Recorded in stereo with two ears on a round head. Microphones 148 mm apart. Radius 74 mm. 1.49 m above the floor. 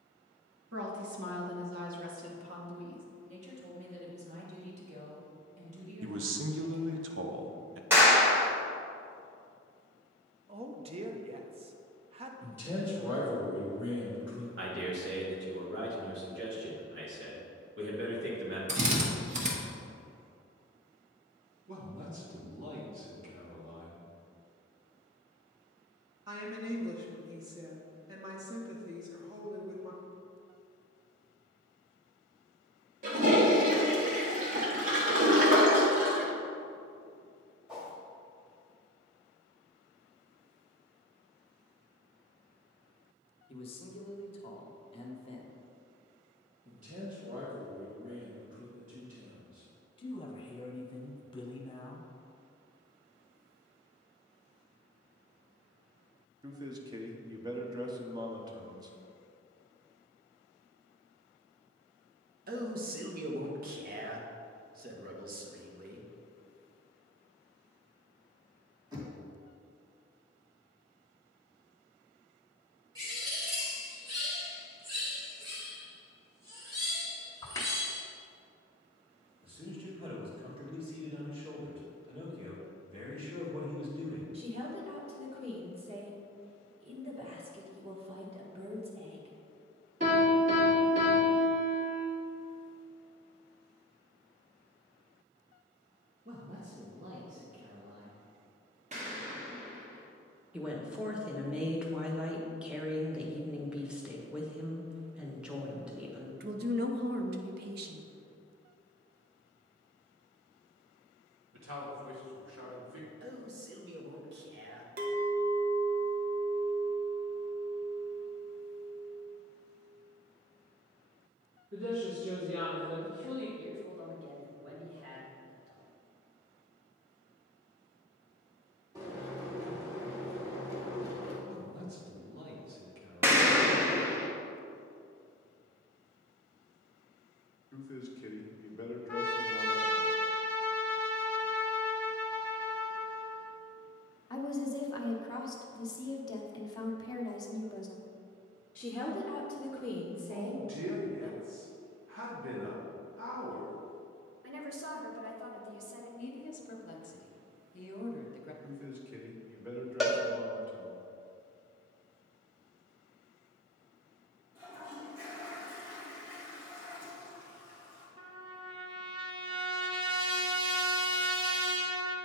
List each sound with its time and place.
0.7 s a woman speaking: 75° right (ahead or behind), 1.6 m; by 3.0 s 30° right (ahead or behind), 1.4 m
3.3 s a woman speaking: 40° right (ahead or behind), 1.8 m
6.0 s a man speaking: 80° right, 0.7 m
7.9 s a clap: 15° right (ahead or behind), 1.6 m
10.5 s a man speaking: 35° right (ahead or behind), 0.6 m
12.4 s a man speaking: 15° right (ahead or behind), 1.6 m
14.6 s a man speaking: 70° right (ahead or behind), 2 m
18.7 s a drill: 40° right (ahead or behind), 1.1 m
21.7 s a man speaking: 50° right (ahead or behind), 2 m
26.3 s a woman speaking: 20° right (ahead or behind), 0.8 m
33.0 s a toilet flushing: 45° right (ahead or behind), 1.4 m
37.7 s a whoosh: 5° right (ahead or behind), 1.5 m
43.5 s a man speaking: 35° left (ahead or behind), 1.1 m
46.6 s a man speaking: 45° right (ahead or behind), 1.4 m
50.0 s a man speaking: 25° left (ahead or behind), 0.9 m
56.4 s a man speaking: 25° right (ahead or behind), 0.8 m
62.5 s a man speaking: 55° right (ahead or behind), 1.1 m
68.9 s knocking: 25° right (ahead or behind), 1.8 m
73.0 s a bird: 25° right (ahead or behind), 2.5 m
77.4 s a crack: 20° left (ahead or behind), 1.0 m
79.4 s a man speaking: 30° right (ahead or behind), 2 m
84.3 s a woman speaking: 35° right (ahead or behind), 1.6 m
90.0 s a piano: 45° right (ahead or behind), 2.5 m
96.2 s a man speaking: 45° right (ahead or behind), 1.2 m
98.9 s an explosion: 40° right (ahead or behind), 1.5 m
100.5 s a woman speaking: 5° right (ahead or behind), 1.2 m
106.4 s a woman speaking: 60° right (ahead or behind), 0.7 m
111.5 s a man speaking: 85° right, 2 m
113.2 s a man speaking: 65° right (ahead or behind), 1.3 m
115.0 s a clink: 55° right (ahead or behind), 0.8 m
121.7 s a woman speaking: 75° right (ahead or behind), 1.6 m
123.6 s a man speaking: 80° right, 2 m
128.9 s boiling: 20° right (ahead or behind), 1.5 m
131.5 s a man speaking: 60° right (ahead or behind), 1.6 m
133.2 s an explosion: 15° right (ahead or behind), 0.9 m
137.7 s a man speaking: 20° left (ahead or behind), 1.1 m
139.1 s a trumpet: 10° left (ahead or behind), 0.7 m
144.3 s a woman speaking: 25° left (ahead or behind), 1.0 m
148.8 s a woman speaking: 10° left (ahead or behind), 0.8 m
150.3 s a man speaking: 80° right, 1.1 m
154.4 s a woman speaking: 80° right, 1.1 m
156.2 s a woman speaking: 50° left (ahead or behind), 1.1 m
158.6 s a man speaking: 10° right (ahead or behind), 1.3 m
160.0 s a cowbell: centre (ahead or behind), 1.0 m
164.6 s a toilet flushing: 10° right (ahead or behind), 2 m
168.2 s a trumpet: 30° right (ahead or behind), 0.6 m